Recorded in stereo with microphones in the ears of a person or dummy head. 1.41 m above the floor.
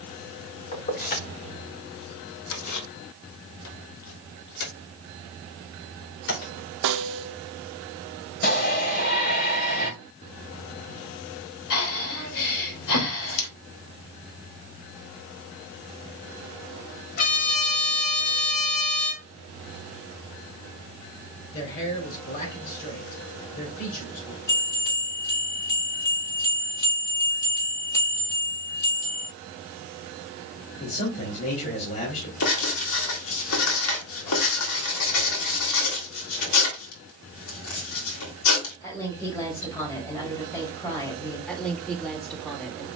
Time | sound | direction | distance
0.7 | keys jangling | 45° left (ahead or behind) | 1.6 m
6.8 | a snare drum | 55° right (ahead or behind) | 0.7 m
8.4 | a shout | 45° left (ahead or behind) | 6 m
11.7 | breathing | 65° left (ahead or behind) | 3 m
17.2 | a trumpet | 45° left (ahead or behind) | 2.5 m
21.5 | a man speaking | 45° left (ahead or behind) | 4.5 m
24.5 | a bell | 15° left (ahead or behind) | 4 m
30.8 | a man speaking | 35° left (ahead or behind) | 3.5 m
32.4 | writing | 80° left | 3 m
38.8 | a woman speaking | 10° left (ahead or behind) | 3.5 m
41.5 | a woman speaking | centre (ahead or behind) | 2.5 m